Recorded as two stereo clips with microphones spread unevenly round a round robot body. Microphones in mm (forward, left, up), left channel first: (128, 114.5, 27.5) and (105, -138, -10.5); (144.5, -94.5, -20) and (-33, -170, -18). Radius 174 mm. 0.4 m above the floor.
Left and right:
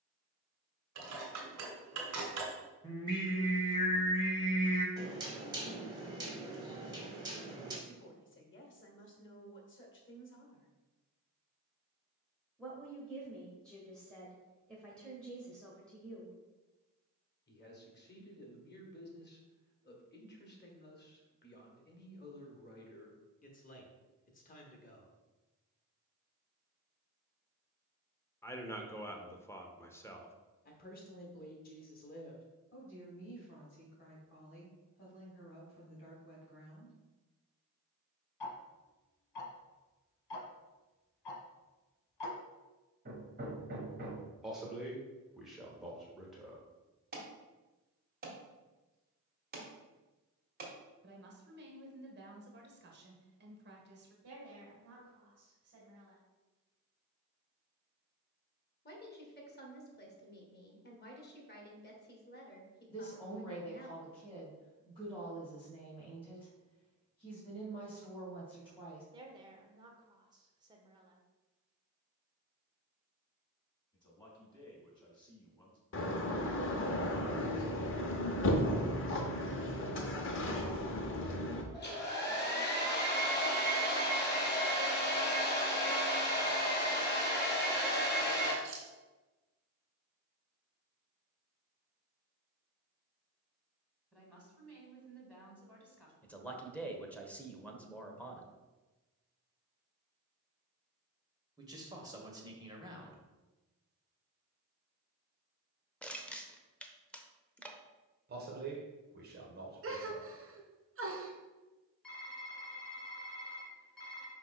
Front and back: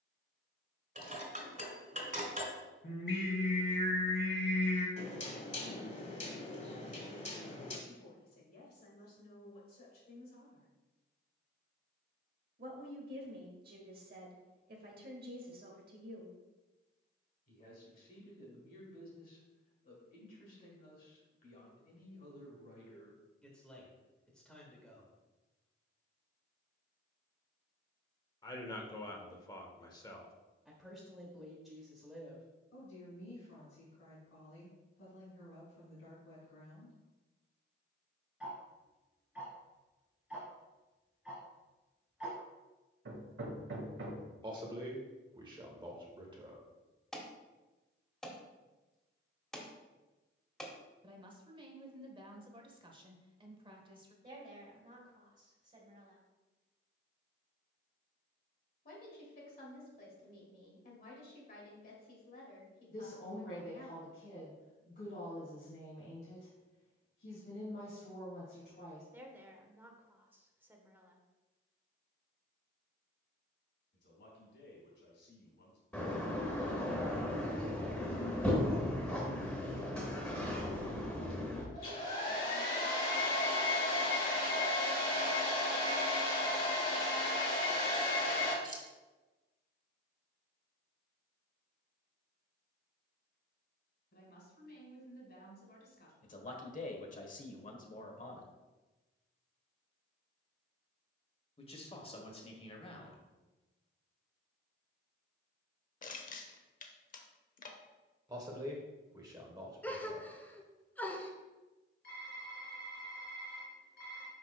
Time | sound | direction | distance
0.9 | dishes clattering | 110° right | 2.5 m
2.8 | singing | 10° left | 1.8 m
5.0 | knocking | 25° right | 1.9 m
7.9 | a woman speaking | 50° left | 1.6 m
12.6 | a woman speaking | straight behind | 1.1 m
17.5 | a man speaking | 45° left | 1.7 m
23.4 | a man speaking | 100° left | 0.9 m
28.4 | a man speaking | 5° right | 0.8 m
30.6 | a woman speaking | 115° left | 0.8 m
32.7 | a woman speaking | 40° left | 2.5 m
38.4 | ticking | 120° left | 0.9 m
43.0 | hammering | 150° right | 1.0 m
44.4 | a man speaking | 155° right | 0.9 m
47.1 | an alarm | 65° right | 1.8 m
51.0 | a woman speaking | 100° right | 1.3 m
54.2 | a woman speaking | 115° right | 2.5 m
58.9 | a woman speaking | 40° left | 1.8 m
62.9 | a woman speaking | 10° left | 2.5 m
69.1 | a woman speaking | 90° right | 0.9 m
73.9 | a man speaking | 10° left | 3 m
75.9 | a door slam | 100° left | 0.7 m
81.7 | a hair dryer | 45° left | 1.9 m
88.6 | keys jangling | 115° right | 2.0 m
94.1 | a woman speaking | straight ahead | 3 m
96.2 | a man speaking | 5° right | 1.2 m
101.6 | a man speaking | 30° right | 1.6 m
106.0 | crushing | 10° right | 0.8 m
108.3 | a man speaking | 90° right | 1.1 m
109.8 | a gasp | 60° right | 1.6 m
112.0 | typing on a keyboard | 5° right | 3 m